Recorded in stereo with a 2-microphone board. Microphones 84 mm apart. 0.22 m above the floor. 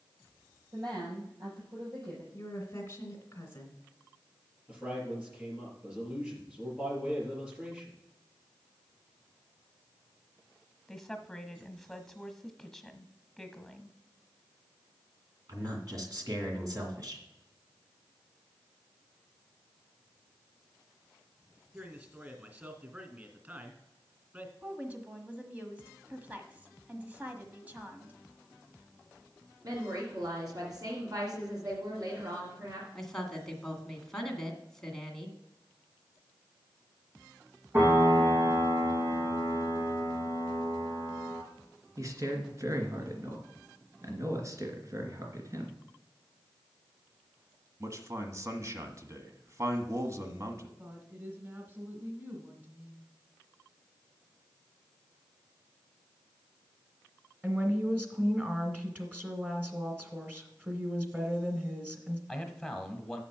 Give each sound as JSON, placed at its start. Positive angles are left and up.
{"t": 0.7, "sound": "a woman speaking", "side_deg": -70, "distance_m": 6.0}
{"t": 2.3, "sound": "a woman speaking", "side_deg": 30, "distance_m": 2.5}
{"t": 4.7, "sound": "a man speaking", "side_deg": -15, "distance_m": 5.5}
{"t": 10.9, "sound": "a woman speaking", "side_deg": 5, "distance_m": 1.1}
{"t": 15.5, "sound": "a man speaking", "side_deg": -50, "distance_m": 2.5}
{"t": 21.7, "sound": "a man speaking", "side_deg": -25, "distance_m": 2.0}
{"t": 24.6, "sound": "a woman speaking", "side_deg": -20, "distance_m": 1.4}
{"t": 29.6, "sound": "a woman speaking", "side_deg": -50, "distance_m": 2.5}
{"t": 33.0, "sound": "a woman speaking", "side_deg": 5, "distance_m": 1.9}
{"t": 37.7, "sound": "a piano", "side_deg": -30, "distance_m": 5.5}
{"t": 42.0, "sound": "a man speaking", "side_deg": -45, "distance_m": 2.5}
{"t": 47.8, "sound": "a man speaking", "side_deg": -40, "distance_m": 1.4}
{"t": 50.8, "sound": "a woman speaking", "side_deg": -25, "distance_m": 1.6}
{"t": 57.4, "sound": "a woman speaking", "side_deg": -25, "distance_m": 1.4}
{"t": 62.3, "sound": "a man speaking", "side_deg": 0, "distance_m": 1.1}